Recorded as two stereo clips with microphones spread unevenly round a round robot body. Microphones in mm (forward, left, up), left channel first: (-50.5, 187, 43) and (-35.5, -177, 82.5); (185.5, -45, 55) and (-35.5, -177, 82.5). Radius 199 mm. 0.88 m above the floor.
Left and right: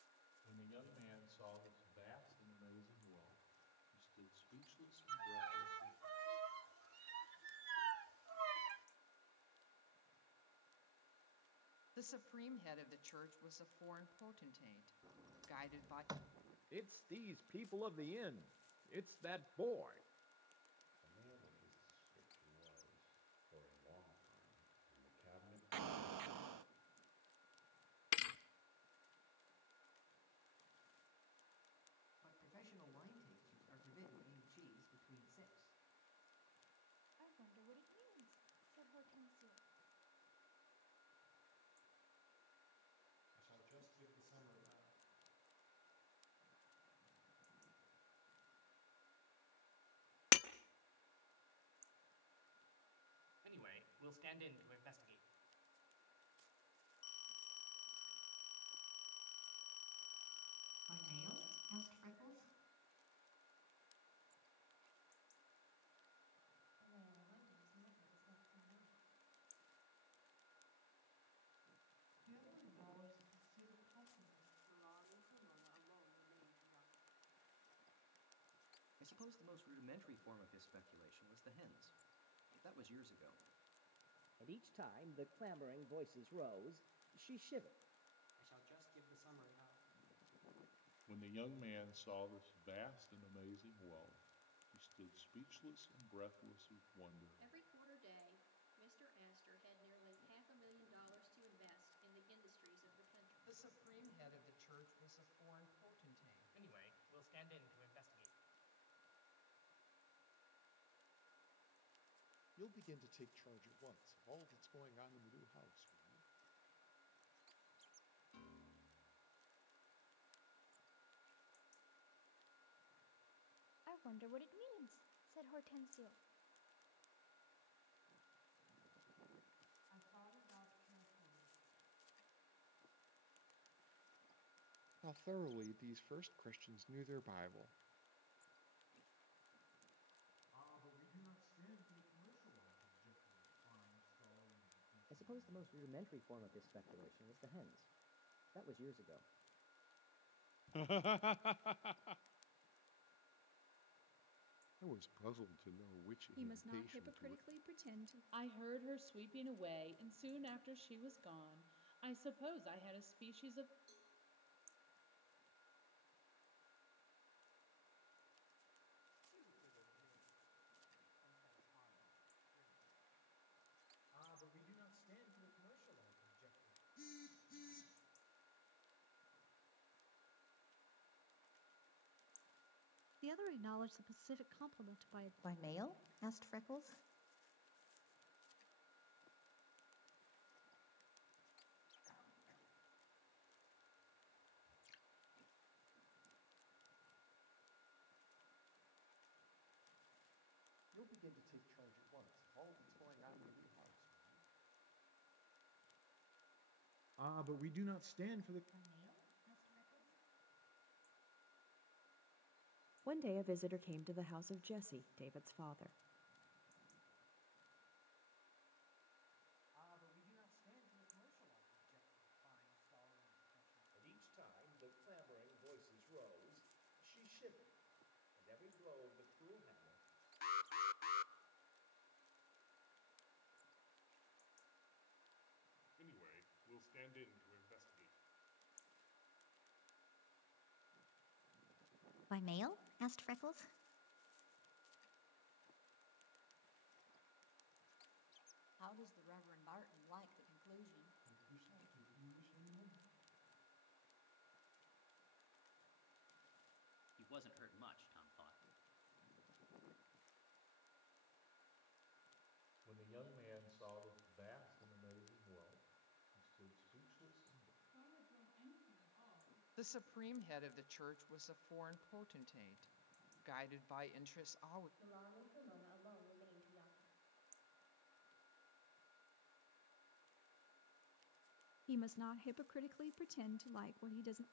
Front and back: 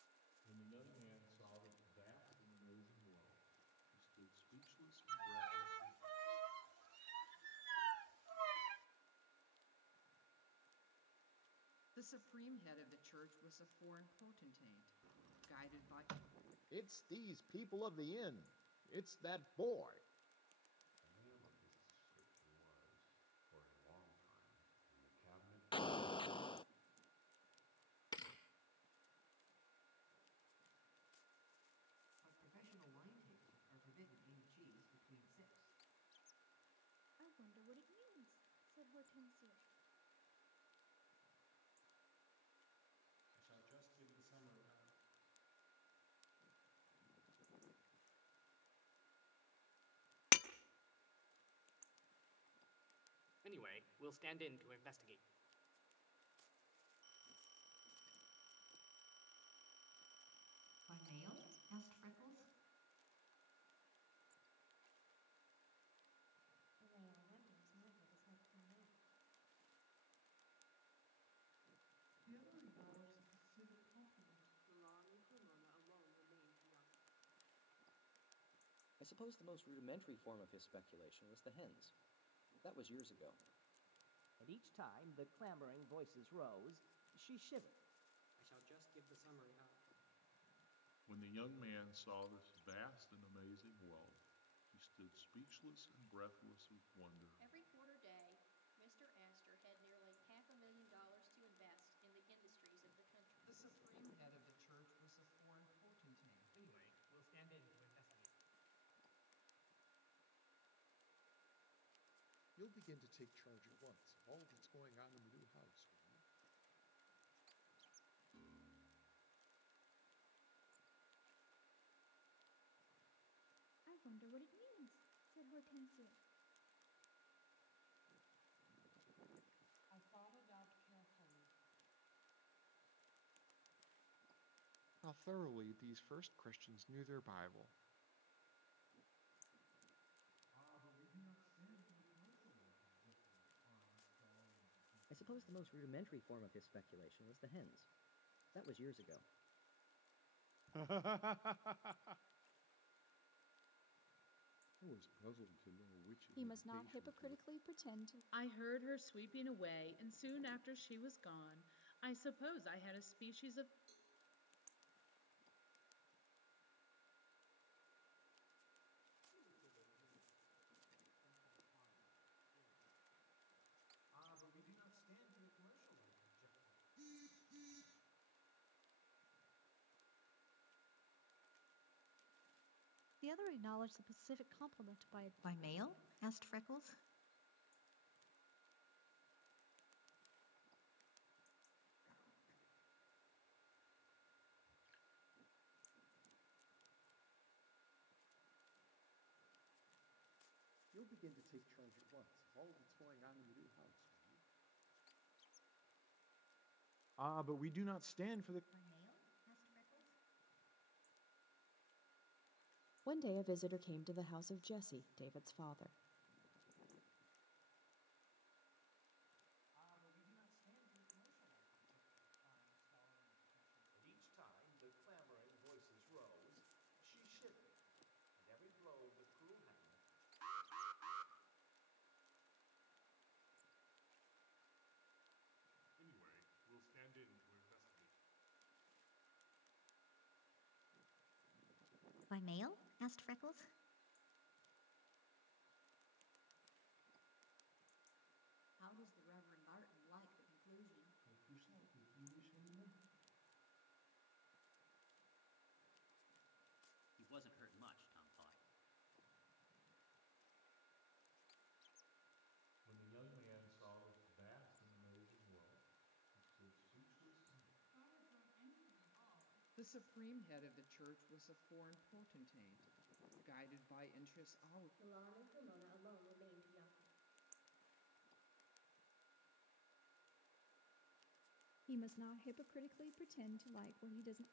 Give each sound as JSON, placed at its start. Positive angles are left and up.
{"t": 0.4, "sound": "a man speaking", "azimuth_deg": 105, "distance_m": 6.0}
{"t": 5.1, "sound": "a violin", "azimuth_deg": -135, "distance_m": 0.6}
{"t": 12.0, "sound": "a woman speaking", "azimuth_deg": 65, "distance_m": 1.7}
{"t": 15.0, "sound": "a sliding door", "azimuth_deg": -170, "distance_m": 0.9}
{"t": 16.7, "sound": "a man speaking", "azimuth_deg": 5, "distance_m": 0.7}
{"t": 21.0, "sound": "a man speaking", "azimuth_deg": -155, "distance_m": 4.5}
{"t": 25.7, "sound": "an explosion", "azimuth_deg": -45, "distance_m": 0.6}
{"t": 28.1, "sound": "a thud", "azimuth_deg": 110, "distance_m": 0.5}
{"t": 32.2, "sound": "a man speaking", "azimuth_deg": 175, "distance_m": 6.5}
{"t": 37.2, "sound": "a woman speaking", "azimuth_deg": -110, "distance_m": 2.0}
{"t": 43.4, "sound": "a man speaking", "azimuth_deg": -125, "distance_m": 6.5}
{"t": 50.3, "sound": "breaking glass", "azimuth_deg": 35, "distance_m": 0.8}
{"t": 53.4, "sound": "a man speaking", "azimuth_deg": -60, "distance_m": 2.5}
{"t": 57.0, "sound": "a phone ringing", "azimuth_deg": 145, "distance_m": 2.0}
{"t": 60.9, "sound": "a woman speaking", "azimuth_deg": -130, "distance_m": 8.0}
{"t": 66.8, "sound": "a woman speaking", "azimuth_deg": -85, "distance_m": 6.0}
{"t": 72.3, "sound": "a woman speaking", "azimuth_deg": -110, "distance_m": 7.5}
{"t": 74.7, "sound": "a woman speaking", "azimuth_deg": -120, "distance_m": 3.5}
{"t": 79.0, "sound": "a man speaking", "azimuth_deg": -35, "distance_m": 1.5}
{"t": 84.4, "sound": "a man speaking", "azimuth_deg": -155, "distance_m": 0.8}
{"t": 88.4, "sound": "a man speaking", "azimuth_deg": -120, "distance_m": 3.0}
{"t": 91.1, "sound": "a man speaking", "azimuth_deg": 25, "distance_m": 1.7}
{"t": 97.4, "sound": "a woman speaking", "azimuth_deg": -140, "distance_m": 2.5}
{"t": 103.5, "sound": "a woman speaking", "azimuth_deg": 55, "distance_m": 5.0}
{"t": 106.5, "sound": "a man speaking", "azimuth_deg": 90, "distance_m": 4.5}
{"t": 112.6, "sound": "a man speaking", "azimuth_deg": 35, "distance_m": 1.1}
{"t": 118.3, "sound": "a piano", "azimuth_deg": 135, "distance_m": 6.0}
{"t": 123.9, "sound": "a woman speaking", "azimuth_deg": 85, "distance_m": 1.0}
{"t": 129.9, "sound": "a woman speaking", "azimuth_deg": -35, "distance_m": 6.0}
{"t": 135.0, "sound": "a man speaking", "azimuth_deg": -155, "distance_m": 0.6}
{"t": 140.5, "sound": "a man speaking", "azimuth_deg": 145, "distance_m": 5.5}
{"t": 145.1, "sound": "a man speaking", "azimuth_deg": -5, "distance_m": 0.6}
{"t": 150.7, "sound": "laughter", "azimuth_deg": 135, "distance_m": 0.6}
{"t": 154.8, "sound": "a man speaking", "azimuth_deg": 70, "distance_m": 0.6}
{"t": 156.4, "sound": "a woman speaking", "azimuth_deg": -25, "distance_m": 1.0}
{"t": 158.3, "sound": "a woman speaking", "azimuth_deg": -10, "distance_m": 1.4}
{"t": 163.9, "sound": "a cowbell", "azimuth_deg": -140, "distance_m": 8.5}
{"t": 169.1, "sound": "a woman speaking", "azimuth_deg": 60, "distance_m": 6.5}
{"t": 174.1, "sound": "a man speaking", "azimuth_deg": 25, "distance_m": 5.0}
{"t": 177.0, "sound": "a phone buzzing", "azimuth_deg": 160, "distance_m": 9.0}
{"t": 183.2, "sound": "a woman speaking", "azimuth_deg": -140, "distance_m": 0.6}
{"t": 185.4, "sound": "a woman speaking", "azimuth_deg": 10, "distance_m": 0.9}
{"t": 192.1, "sound": "a cough", "azimuth_deg": 85, "distance_m": 6.0}
{"t": 194.8, "sound": "dripping", "azimuth_deg": 125, "distance_m": 2.0}
{"t": 200.9, "sound": "a man speaking", "azimuth_deg": -105, "distance_m": 1.9}
{"t": 207.2, "sound": "a man speaking", "azimuth_deg": -45, "distance_m": 0.7}
{"t": 208.7, "sound": "a woman speaking", "azimuth_deg": -25, "distance_m": 5.5}
{"t": 213.1, "sound": "a woman speaking", "azimuth_deg": 5, "distance_m": 0.8}
{"t": 219.7, "sound": "a man speaking", "azimuth_deg": -170, "distance_m": 6.0}
{"t": 223.9, "sound": "a man speaking", "azimuth_deg": -155, "distance_m": 4.5}
{"t": 230.4, "sound": "an alarm", "azimuth_deg": 160, "distance_m": 0.7}
{"t": 236.0, "sound": "a man speaking", "azimuth_deg": 160, "distance_m": 3.0}
{"t": 242.3, "sound": "a woman speaking", "azimuth_deg": 50, "distance_m": 0.6}
{"t": 248.8, "sound": "a woman speaking", "azimuth_deg": 70, "distance_m": 2.0}
{"t": 251.2, "sound": "a man speaking", "azimuth_deg": -90, "distance_m": 6.5}
{"t": 257.2, "sound": "a man speaking", "azimuth_deg": 50, "distance_m": 2.0}
{"t": 262.9, "sound": "a man speaking", "azimuth_deg": -175, "distance_m": 5.0}
{"t": 267.8, "sound": "a woman speaking", "azimuth_deg": -160, "distance_m": 9.5}
{"t": 269.8, "sound": "a woman speaking", "azimuth_deg": 90, "distance_m": 1.1}
{"t": 275.0, "sound": "a woman speaking", "azimuth_deg": -100, "distance_m": 5.0}
{"t": 281.9, "sound": "a woman speaking", "azimuth_deg": 70, "distance_m": 0.6}